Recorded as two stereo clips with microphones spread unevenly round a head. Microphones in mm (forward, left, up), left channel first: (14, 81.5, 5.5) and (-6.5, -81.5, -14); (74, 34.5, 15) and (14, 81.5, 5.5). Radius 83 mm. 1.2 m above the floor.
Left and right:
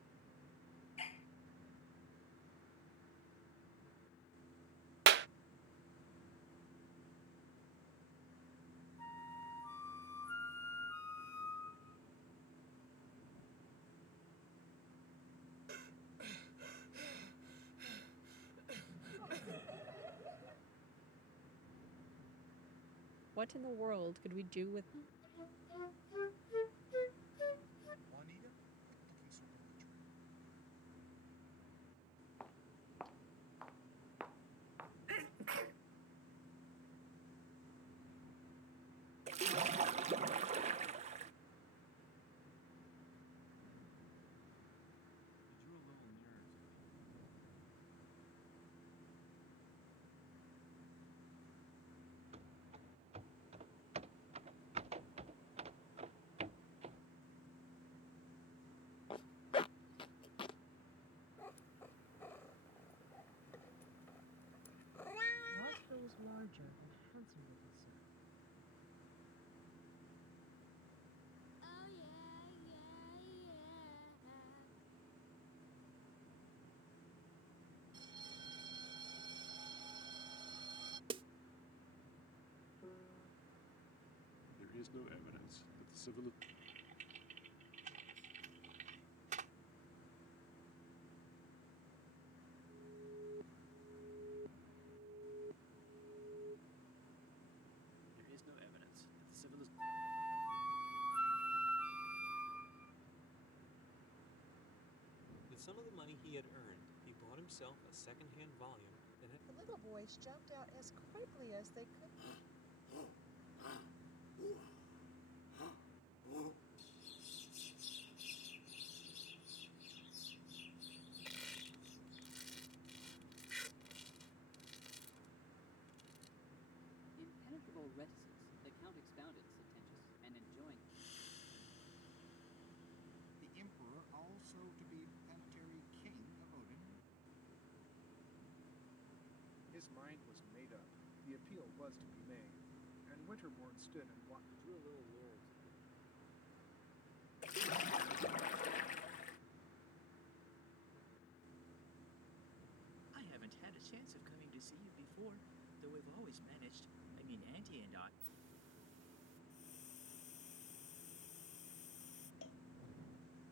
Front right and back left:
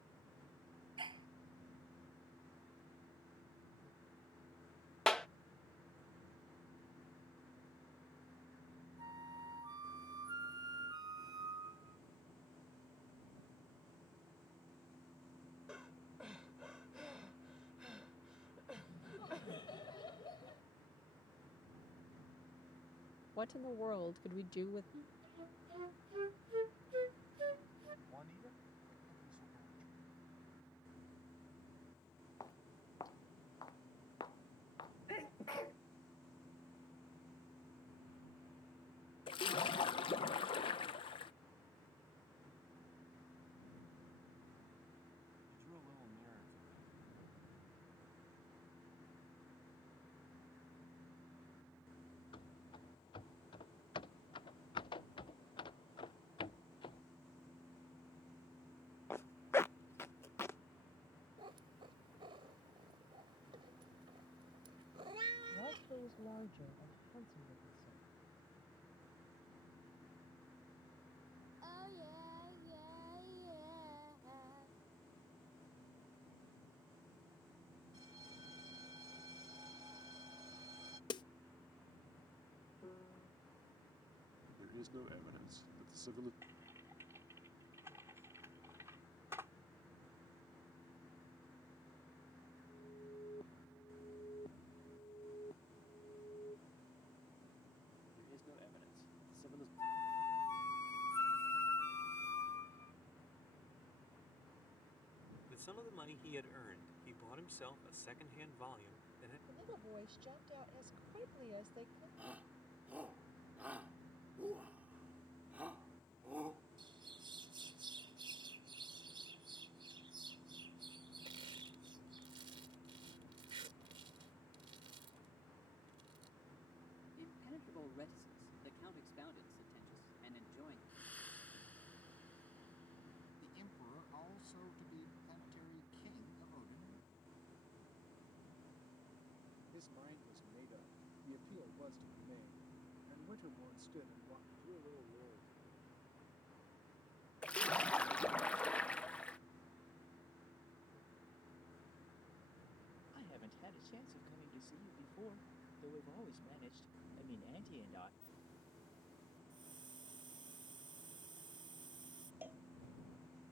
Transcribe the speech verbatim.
What in the world could we do with... larger than handsome little son. Oh yeah, yeah, yeah. There is no evidence that the civil... Some of the money he had earned, he bought himself a second-hand volume and it... The little boys jumped out as quickly as they could. Impenetrable risks, the Count expounded, sententious and enjoying. The Emperor also to be planetary king of Odin. His mind was made up. The appeal was to be made, and Winterborn stood and walked through a little world. I haven't had a chance of coming to see you before, though we've always managed. I mean, Auntie and I.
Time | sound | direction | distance
1.0 | a dog barking | 135° left | ?
5.1 | a clap | 120° right | ?
9.0 | a flute | 145° left | ?
15.7 | breathing | 130° right | ?
18.8 | laughter | 20° right | ?
23.4 | a woman speaking | 75° right | ?
24.9 | a flute | 145° left | ?
28.1 | a man speaking | 135° right | ?
32.4 | footsteps | straight ahead | ?
35.1 | a sneeze | 105° right | ?
39.3 | a splash | 45° right | ?
45.5 | a man speaking | 85° left | ?
52.3 | running footsteps | 40° right | ?
59.1 | a zipper | 20° left | ?
61.4 | a cat meowing | 155° left | ?
65.5 | a woman speaking | 95° right | ?
71.6 | singing | 100° left | ?
77.9 | a bell | 165° right | ?
81.1 | a snare drum | 35° right | ?
82.8 | a piano | 10° left | ?
84.6 | a man speaking | 120° left | ?
86.4 | typing on a keyboard | 145° right | ?
92.7 | an alarm | 65° right | ?
98.2 | a man speaking | 100° right | ?
99.8 | a flute | 10° right | ?
105.5 | a man speaking | 25° left | ?
109.5 | a woman speaking | 170° right | ?
112.2 | a shout | 70° left | ?
116.8 | a bird | 130° left | ?
121.2 | crushing | 170° left | ?
127.2 | a man speaking | 10° left | ?
130.9 | breathing | 30° left | ?
133.4 | a man speaking | 45° right | ?
139.7 | a man speaking | straight behind | ?
144.5 | a man speaking | 165° right | ?
147.4 | a splash | 40° left | ?
153.1 | a man speaking | 100° right | ?
158.2 | a hiss | 100° right | ?
159.5 | a hiss | 130° left | ?
162.4 | a cowbell | 75° left | ?